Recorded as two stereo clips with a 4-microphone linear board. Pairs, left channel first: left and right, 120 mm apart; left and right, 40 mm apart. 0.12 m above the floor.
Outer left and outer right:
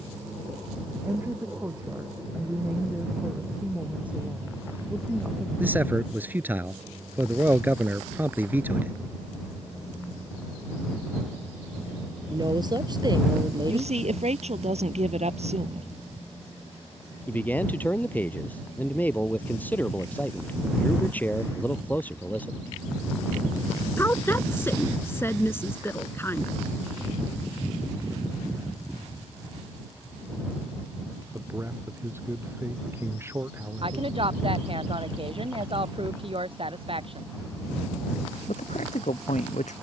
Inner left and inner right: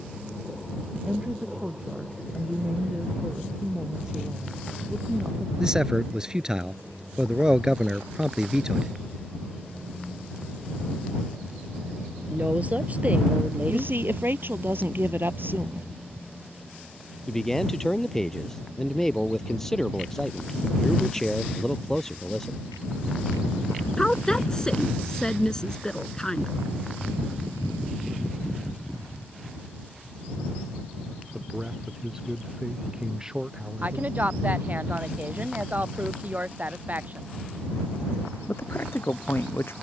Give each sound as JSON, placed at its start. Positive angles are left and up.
{"t": 0.9, "sound": "a woman speaking", "side_deg": -20}
{"t": 5.6, "sound": "a man speaking", "side_deg": -15}
{"t": 12.3, "sound": "a woman speaking", "side_deg": -35}
{"t": 13.7, "sound": "a woman speaking", "side_deg": -65}
{"t": 17.3, "sound": "a man speaking", "side_deg": 15}
{"t": 24.0, "sound": "a woman speaking", "side_deg": 20}
{"t": 31.3, "sound": "a man speaking", "side_deg": -20}
{"t": 33.8, "sound": "a woman speaking", "side_deg": -45}
{"t": 38.5, "sound": "a man speaking", "side_deg": 75}